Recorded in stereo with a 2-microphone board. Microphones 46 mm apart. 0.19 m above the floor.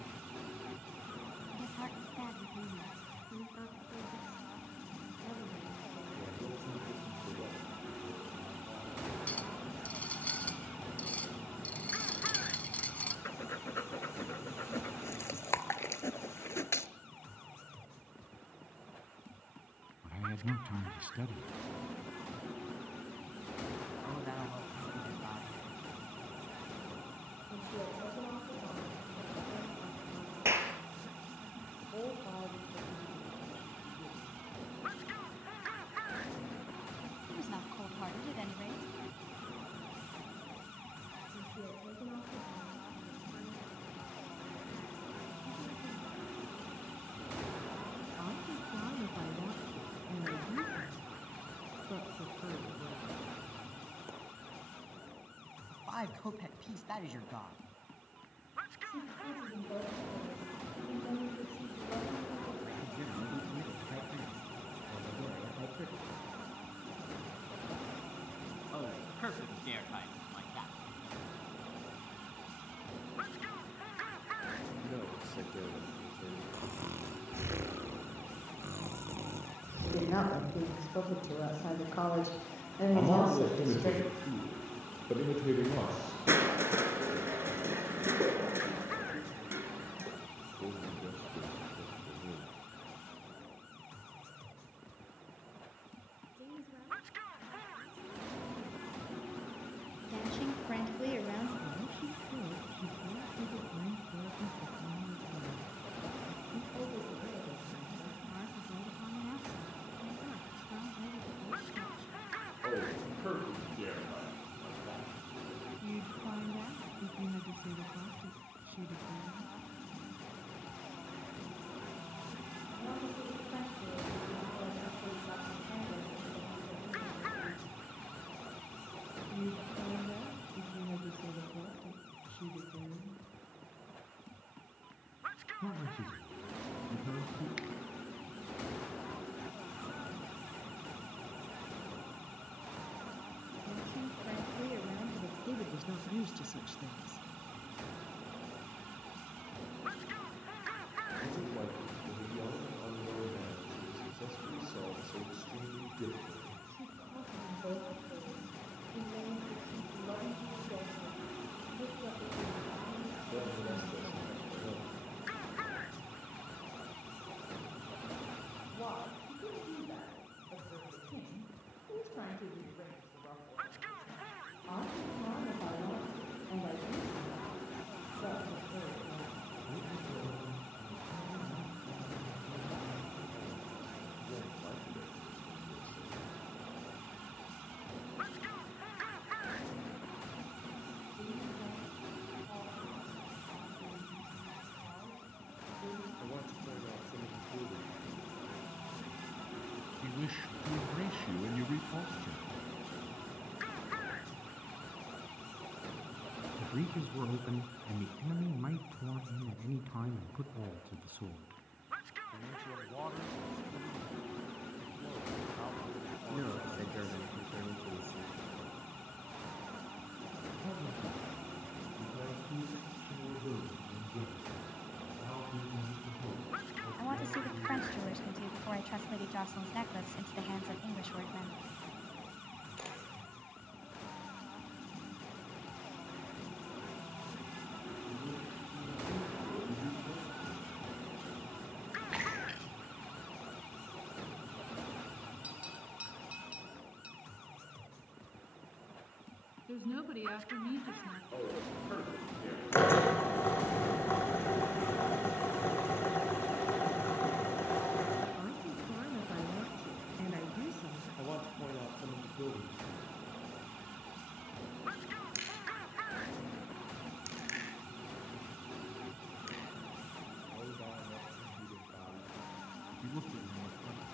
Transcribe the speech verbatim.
That part is bad with me. In perfectly good health. Everybody out there keeps in good health. But I had no time to study. Oh, thou wilt see the body. And she had taken off her bonnet and put them on her head. The whole party came out. Let's go! Go first! He was not cold-hearted at any rate. When she had taken off her bonnet and was turning it on her head, Peter remarked, I can climb if I want to, and I do climb, but prefer the ground. A five kopeck piece, that is your god. Let's go! She patted them both at first, and then he proceeded lovingly to I should generally be permitted to fight Ernest, or Bulgaria fight Turkey. Oh, Kurt wouldn't dare try anything like that, would he? Let's go! Go first! No, said Dermot, returning. He did not like being spoken to outside the college, and a marvelous imitator too, but imitating us wasn't justice just to him. James Rabbit had absolutely nothing to say. Dashing frantically around all she could, she saw through the blank darkness the glimmer of light. A peephole was available to her. A spark was light upon the outside, and earth was thrown over the whole structure. Oh, Kurt wouldn't dare try anything like that, would he? You'd find out if you had to see the corpses, she declared. I want to see what the French jewels will do before I trust police officer Chandler into the hands of English agents. You'd find out if you had to see the corpses, she declared. Let's go! Progress is easy, because to... Dashing frantically around the... David was not used to such things. Let's go! Go first! Was it likely that a young and unknown man should have successfully solved so extremely difficult? She patted them both at first, and then he proceeded lovingly and gently to lift up his finger between his then chest he restlessly and his touched her head. Why, he couldn't do that, observed the king, who was trying to rearrange the ruffle around his neck. I can climb if I want to, and I do sometimes, but prefer the ground. Agreed Mister Overton, and the tiny knife dangling from one bottom of her ball costume. You won't like it at first, I dare say. Let's go! Go first! James Rabbit, Paul asked after an instant's pause. Gertie, I want to point out some of the buildings to you. He wished to embrace you, and you repulsed her. The breaches were open, and the enemy might pour in at any time and put all to the sword. Let's go! The nature of water is fluidity. It flows without will or no, intelligence. No, said Dermot, returning to his seat. Progress is easy, because to exceptional ability in general is now presented the hope of I want to see what the French jewelers can do before I trust Lady Jocelyn's necklace into the hands of English workmen. He wished to embrace you, and you repulsed her. There's nobody after me just now. Oh, Kurt wouldn't dare. I can climb if I want to, and I do sometimes. I want to point out some of the buildings to you. Oh, thou most impudent body. He looked at him with un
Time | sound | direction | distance
1.5 | a woman speaking | 5° left (ahead or behind) | 1.7 m
6.2 | a man speaking | 80° right | 8 m
9.3 | a clink | 35° left (ahead or behind) | 1.1 m
13.2 | breathing | 75° left (ahead or behind) | 0.8 m
20.0 | a man speaking | 35° right (ahead or behind) | 1.2 m
24.0 | a man speaking | 20° right (ahead or behind) | 1.8 m
27.5 | a woman speaking | 80° left | 6 m
30.4 | a clap | 70° right (ahead or behind) | 3.5 m
31.8 | a woman speaking | 40° left (ahead or behind) | 4 m
37.3 | a woman speaking | 20° left (ahead or behind) | 1.4 m
41.3 | a woman speaking | 60° left (ahead or behind) | 3 m
48.2 | a woman speaking | 35° right (ahead or behind) | 1.9 m
54.1 | chopping | 70° right (ahead or behind) | 6 m
55.7 | a man speaking | 15° right (ahead or behind) | 1.6 m
58.8 | a woman speaking | 55° left (ahead or behind) | 9.5 m
62.6 | a man speaking | 65° right (ahead or behind) | 3.5 m
68.7 | a man speaking | 35° left (ahead or behind) | 1.8 m
74.8 | a man speaking | 10° right (ahead or behind) | 4 m
76.5 | snoring | 75° right (ahead or behind) | 0.6 m
79.8 | a woman speaking | 75° left (ahead or behind) | 8.5 m
82.9 | a man speaking | 5° left (ahead or behind) | 5 m
86.3 | crushing | 65° right (ahead or behind) | 2.5 m
90.6 | a man speaking | 50° right (ahead or behind) | 2.5 m
96.4 | a woman speaking | 60° right (ahead or behind) | 3 m
100.1 | a woman speaking | 10° left (ahead or behind) | 4 m
101.6 | a woman speaking | 40° right (ahead or behind) | 2 m
106.7 | a man speaking | 15° right (ahead or behind) | 6.5 m
108.3 | a woman speaking | 15° right (ahead or behind) | 1.5 m
112.6 | a man speaking | 15° right (ahead or behind) | 8 m
115.8 | a woman speaking | 40° right (ahead or behind) | 1.5 m
122.8 | a woman speaking | 30° left (ahead or behind) | 8 m
129.3 | a woman speaking | 30° left (ahead or behind) | 4.5 m
135.6 | a man speaking | 30° left (ahead or behind) | 2 m
137.6 | a finger snap | 25° right (ahead or behind) | 2.5 m
143.6 | a woman speaking | 70° right (ahead or behind) | 3.5 m
145.4 | a woman speaking | 20° right (ahead or behind) | 1.9 m
151.2 | a man speaking | 25° right (ahead or behind) | 7.5 m
156.7 | a woman speaking | 75° right (ahead or behind) | 6.5 m
163.3 | a man speaking | 35° right (ahead or behind) | 6 m
168.7 | a woman speaking | 70° left (ahead or behind) | 7.5 m
174.7 | a woman speaking | 75° left (ahead or behind) | 7 m
179.6 | a man speaking | 10° left (ahead or behind) | 7.5 m
184.2 | a man speaking | 30° left (ahead or behind) | 7 m
191.1 | a woman speaking | 15° left (ahead or behind) | 7.5 m
196.2 | a man speaking | 65° left (ahead or behind) | 3 m
200.0 | a man speaking | 20° right (ahead or behind) | 1.1 m
206.6 | a man speaking | 40° right (ahead or behind) | 1.6 m
212.3 | a man speaking | 5° right (ahead or behind) | 1.5 m
216.3 | a man speaking | 55° right (ahead or behind) | 2 m
220.6 | a man speaking | 45° right (ahead or behind) | 5.5 m
227.0 | a woman speaking | 20° left (ahead or behind) | 1.0 m
232.8 | a camera shutter | 15° left (ahead or behind) | 6.5 m
238.1 | a man speaking | 55° right (ahead or behind) | 9.5 m
242.1 | a splash | 20° right (ahead or behind) | 9 m
245.4 | a bell | 30° right (ahead or behind) | 2 m
249.7 | a woman speaking | 35° right (ahead or behind) | 2 m
251.3 | a man speaking | 45° left (ahead or behind) | 9.5 m
252.7 | a drill | 60° left (ahead or behind) | 5 m
258.4 | a woman speaking | 25° right (ahead or behind) | 2.5 m
261.2 | a man speaking | 30° left (ahead or behind) | 4 m
265.4 | a crack | 75° right (ahead or behind) | 9.5 m
270.5 | a man speaking | 40° left (ahead or behind) | 3.5 m
273.0 | a man speaking | 10° left (ahead or behind) | 1.2 m